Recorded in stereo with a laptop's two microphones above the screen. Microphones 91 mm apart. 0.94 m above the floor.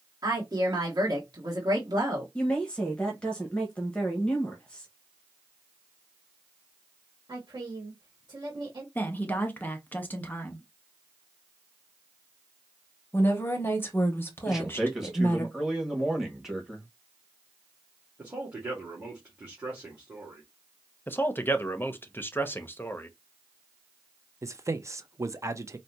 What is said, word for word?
I fear my verdict was a great blow. You may say that doesn't make them very numerous. I pray you to let me in. Then he dodged back just in time. Whenever a knight's word was pledged, it shall take us to mattered. them early in the morning, Jerker. It's altogether a most distressing story. It's altogether a most distressing story. His face was agitated.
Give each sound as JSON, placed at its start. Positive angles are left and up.
{"t": 0.2, "sound": "a woman speaking", "side_deg": -45, "distance_m": 1.1}
{"t": 2.4, "sound": "a woman speaking", "side_deg": 10, "distance_m": 1.0}
{"t": 7.3, "sound": "a woman speaking", "side_deg": -50, "distance_m": 1.6}
{"t": 8.9, "sound": "a woman speaking", "side_deg": 20, "distance_m": 1.1}
{"t": 13.1, "sound": "a woman speaking", "side_deg": 25, "distance_m": 0.9}
{"t": 14.4, "sound": "a man speaking", "side_deg": -5, "distance_m": 1.5}
{"t": 18.2, "sound": "a man speaking", "side_deg": -20, "distance_m": 1.8}
{"t": 21.1, "sound": "a man speaking", "side_deg": 20, "distance_m": 0.7}
{"t": 24.4, "sound": "a man speaking", "side_deg": -35, "distance_m": 0.5}